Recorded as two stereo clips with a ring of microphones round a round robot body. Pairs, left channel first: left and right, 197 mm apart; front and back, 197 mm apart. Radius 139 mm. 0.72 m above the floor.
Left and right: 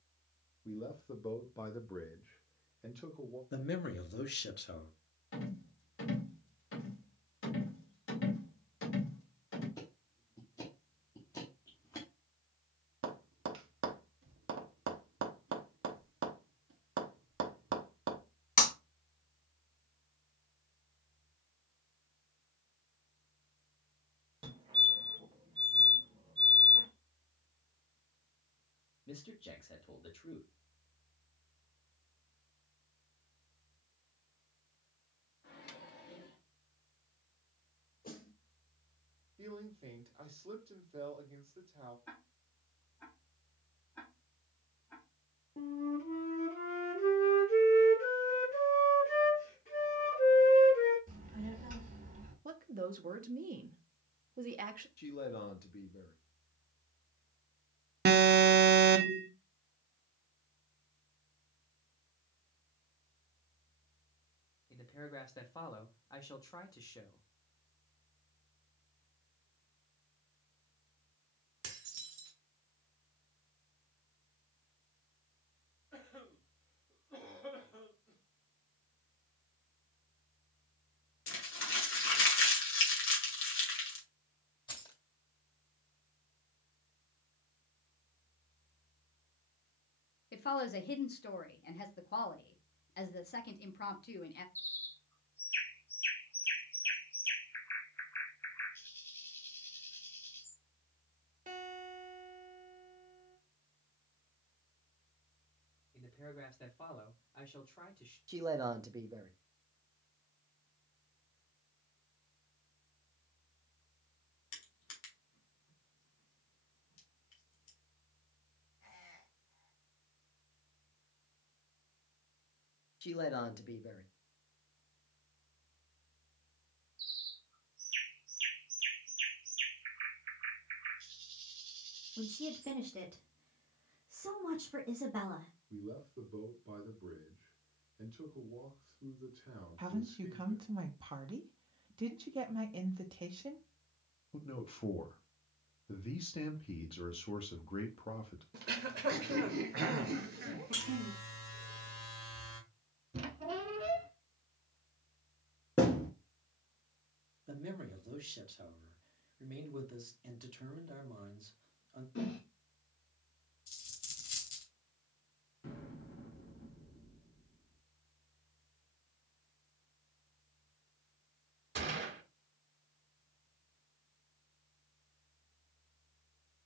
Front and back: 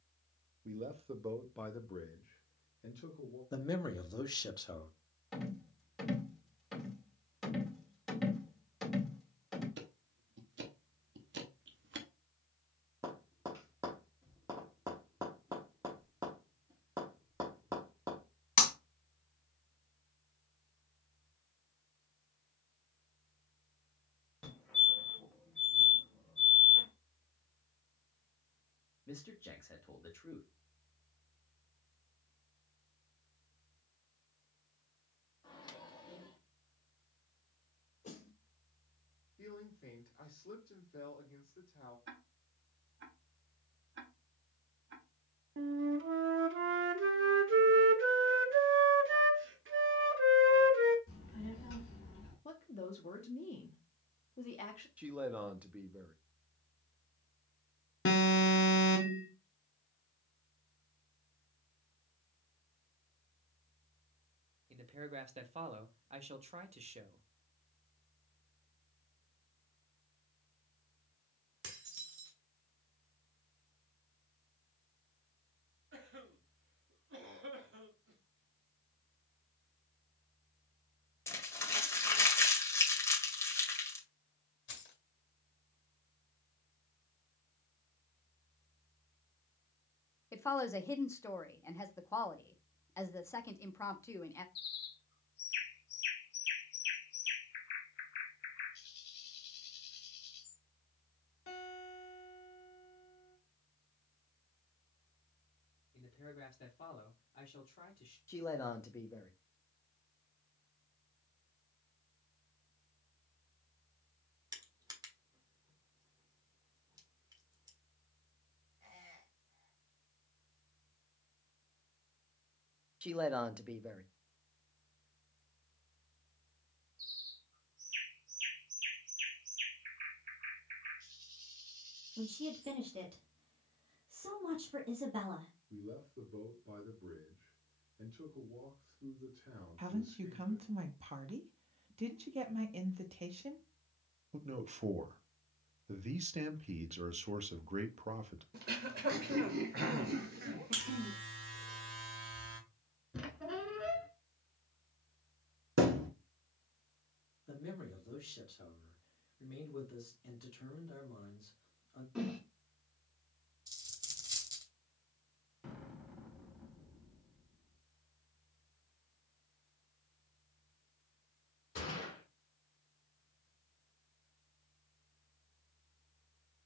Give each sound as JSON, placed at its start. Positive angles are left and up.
{"t": 0.7, "sound": "a man speaking", "azimuth_deg": 155, "distance_m": 0.7}
{"t": 3.5, "sound": "a man speaking", "azimuth_deg": 70, "distance_m": 0.9}
{"t": 5.3, "sound": "a rattle", "azimuth_deg": 90, "distance_m": 2.0}
{"t": 9.8, "sound": "ticking", "azimuth_deg": 165, "distance_m": 0.8}
{"t": 13.0, "sound": "tapping", "azimuth_deg": -100, "distance_m": 0.8}
{"t": 18.6, "sound": "breaking glass", "azimuth_deg": 45, "distance_m": 1.9}
{"t": 24.4, "sound": "a fire alarm", "azimuth_deg": -80, "distance_m": 1.4}
{"t": 29.1, "sound": "a man speaking", "azimuth_deg": 65, "distance_m": 1.2}
{"t": 35.4, "sound": "a microwave", "azimuth_deg": 65, "distance_m": 1.0}
{"t": 38.0, "sound": "a snare drum", "azimuth_deg": 50, "distance_m": 2.5}
{"t": 39.4, "sound": "a man speaking", "azimuth_deg": -35, "distance_m": 1.6}
{"t": 42.1, "sound": "ticking", "azimuth_deg": 175, "distance_m": 0.7}
{"t": 45.6, "sound": "a flute", "azimuth_deg": 155, "distance_m": 0.7}
{"t": 51.1, "sound": "a child speaking", "azimuth_deg": -40, "distance_m": 1.8}
{"t": 52.5, "sound": "a woman speaking", "azimuth_deg": -55, "distance_m": 1.0}
{"t": 55.0, "sound": "a man speaking", "azimuth_deg": 100, "distance_m": 0.8}
{"t": 58.0, "sound": "an alarm", "azimuth_deg": -50, "distance_m": 0.7}
{"t": 64.7, "sound": "a man speaking", "azimuth_deg": 150, "distance_m": 0.7}
{"t": 71.6, "sound": "dishes clattering", "azimuth_deg": -135, "distance_m": 0.8}
{"t": 75.9, "sound": "a cough", "azimuth_deg": 175, "distance_m": 1.7}
{"t": 81.3, "sound": "crumpling", "azimuth_deg": 75, "distance_m": 1.8}
{"t": 84.7, "sound": "keys jangling", "azimuth_deg": 25, "distance_m": 1.9}
{"t": 90.3, "sound": "a woman speaking", "azimuth_deg": 75, "distance_m": 0.9}
{"t": 94.5, "sound": "a bird", "azimuth_deg": 15, "distance_m": 0.8}
{"t": 101.5, "sound": "a guitar", "azimuth_deg": -40, "distance_m": 1.6}
{"t": 105.9, "sound": "a man speaking", "azimuth_deg": 25, "distance_m": 1.8}
{"t": 108.3, "sound": "a man speaking", "azimuth_deg": -50, "distance_m": 0.6}
{"t": 114.5, "sound": "crushing", "azimuth_deg": 110, "distance_m": 1.5}
{"t": 118.8, "sound": "a squeak", "azimuth_deg": 125, "distance_m": 2.5}
{"t": 123.0, "sound": "a man speaking", "azimuth_deg": 95, "distance_m": 0.7}
{"t": 127.0, "sound": "a bird", "azimuth_deg": -120, "distance_m": 0.7}
{"t": 132.2, "sound": "a woman speaking", "azimuth_deg": -160, "distance_m": 1.1}
{"t": 135.7, "sound": "a man speaking", "azimuth_deg": -135, "distance_m": 1.4}
{"t": 139.8, "sound": "a woman speaking", "azimuth_deg": -140, "distance_m": 0.5}
{"t": 144.3, "sound": "a man speaking", "azimuth_deg": 140, "distance_m": 0.6}
{"t": 148.5, "sound": "throat clearing", "azimuth_deg": -135, "distance_m": 0.6}
{"t": 150.7, "sound": "a buzzer", "azimuth_deg": 165, "distance_m": 1.5}
{"t": 153.1, "sound": "a squeak", "azimuth_deg": -95, "distance_m": 0.7}
{"t": 155.8, "sound": "a thud", "azimuth_deg": 175, "distance_m": 1.6}
{"t": 157.5, "sound": "a man speaking", "azimuth_deg": -45, "distance_m": 1.5}
{"t": 162.2, "sound": "a whoosh", "azimuth_deg": 95, "distance_m": 2.0}
{"t": 163.7, "sound": "a dropped coin", "azimuth_deg": 110, "distance_m": 1.4}
{"t": 165.6, "sound": "an explosion", "azimuth_deg": 95, "distance_m": 2.5}
{"t": 171.8, "sound": "a gunshot", "azimuth_deg": -65, "distance_m": 1.7}